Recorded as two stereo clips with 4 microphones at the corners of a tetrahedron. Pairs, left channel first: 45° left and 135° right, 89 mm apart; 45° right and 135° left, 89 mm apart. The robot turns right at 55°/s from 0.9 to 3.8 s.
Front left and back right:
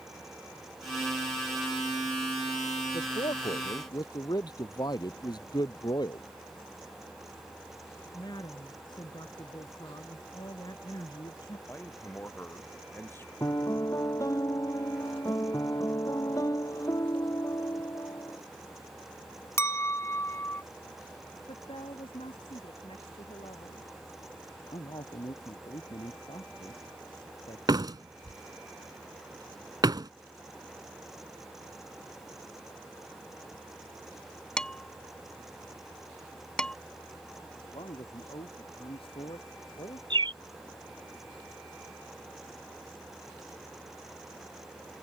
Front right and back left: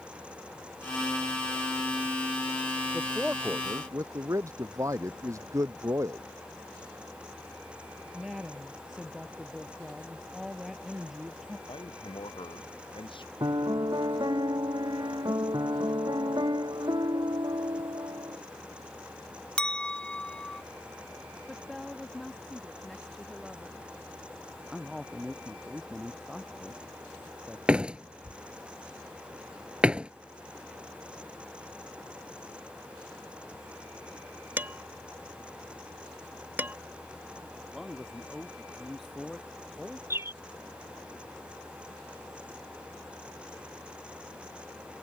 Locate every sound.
2.9 s a man speaking: 35° left; by 6.2 s 85° left
8.1 s a woman speaking: 50° left
11.7 s a man speaking: 20° right
13.4 s a piano: 95° left
19.6 s a clink: 25° left
21.5 s a woman speaking: 45° left
24.7 s a man speaking: 50° left
27.7 s a door slam: 150° right
34.6 s dishes clattering: 110° left
37.6 s a man speaking: 45° left
40.1 s a bird: 165° right